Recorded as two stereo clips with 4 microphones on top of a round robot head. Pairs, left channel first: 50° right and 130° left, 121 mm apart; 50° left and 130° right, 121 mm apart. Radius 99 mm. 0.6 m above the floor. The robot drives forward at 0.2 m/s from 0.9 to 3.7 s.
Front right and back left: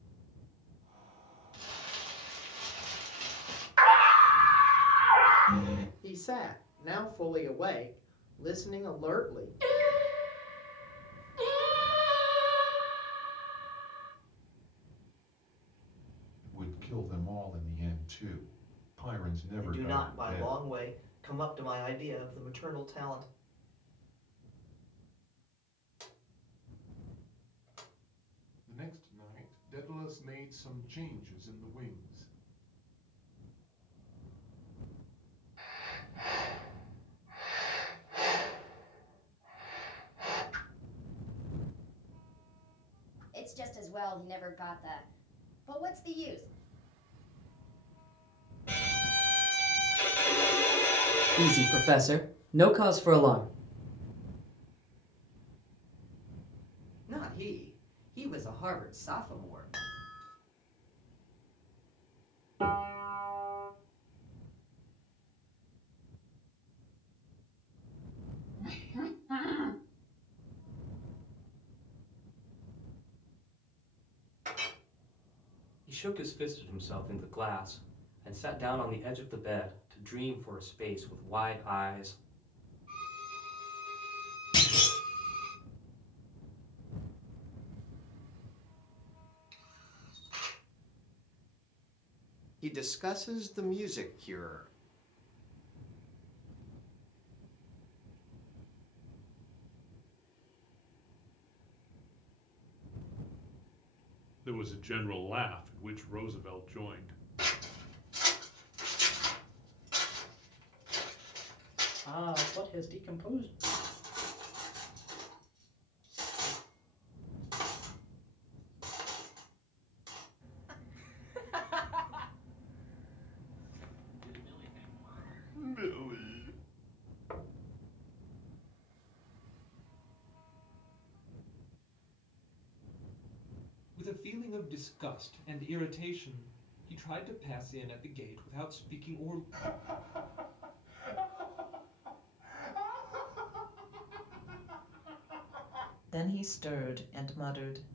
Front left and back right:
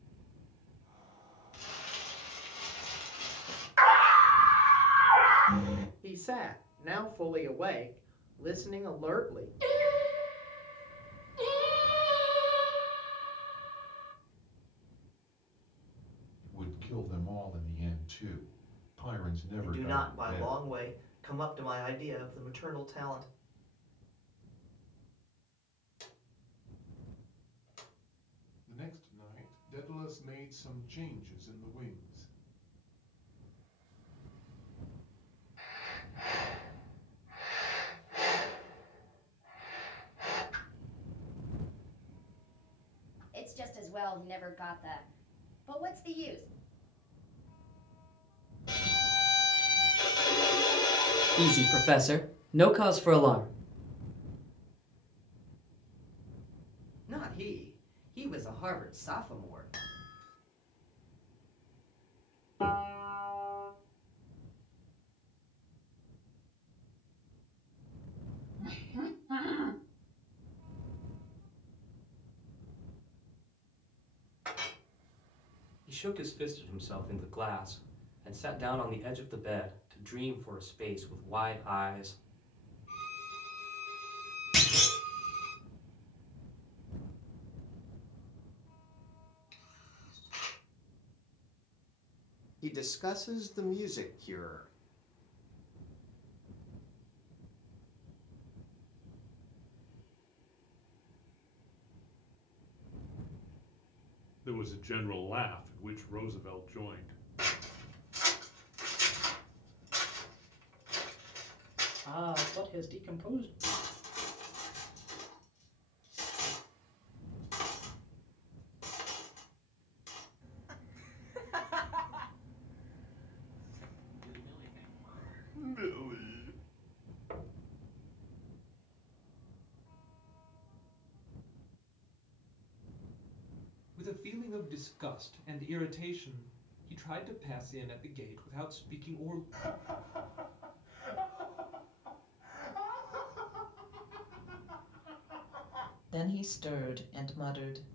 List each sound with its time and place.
1.5 s crumpling: 75° left, 0.7 m; by 3.7 s 110° left, 0.8 m
3.8 s a scream: 170° left, 1.7 m
6.0 s a woman speaking: 65° right, 0.7 m
9.6 s singing: 175° right, 1.8 m
16.4 s a man speaking: 75° left, 1.2 m
19.6 s a man speaking: 170° left, 1.3 m
26.0 s a drawer: 55° left, 0.9 m
28.7 s a man speaking: 55° left, 1.3 m
35.6 s breathing: 85° left, 1.0 m
40.5 s a whoosh: 135° left, 1.6 m
43.3 s a woman speaking: 10° right, 0.9 m
48.7 s a violin: 15° left, 0.6 m
51.4 s a man speaking: 150° left, 0.6 m
57.1 s a woman speaking: 155° left, 1.0 m
59.7 s a chime: 50° left, 0.7 m
62.6 s a piano: 95° left, 0.9 m
68.6 s laughter: 145° right, 1.2 m
74.5 s a clink: 150° left, 1.0 m
75.9 s a man speaking: 170° left, 1.2 m
82.9 s a violin: 85° left, 0.8 m
84.5 s a clunk: 40° right, 0.7 m
89.5 s a camera shutter: 85° left, 0.6 m
92.6 s a man speaking: 50° left, 0.6 m
104.5 s a man speaking: 50° left, 0.5 m
107.4 s scissors: 170° left, 1.3 m
112.0 s a man speaking: 105° right, 0.8 m
113.6 s cutlery clinking: 80° left, 0.9 m
120.4 s laughter: 170° right, 0.6 m
127.3 s knocking: 120° right, 0.6 m
134.0 s a man speaking: 70° right, 0.9 m
139.5 s laughter: 100° left, 1.3 m
146.1 s a woman speaking: 15° left, 0.7 m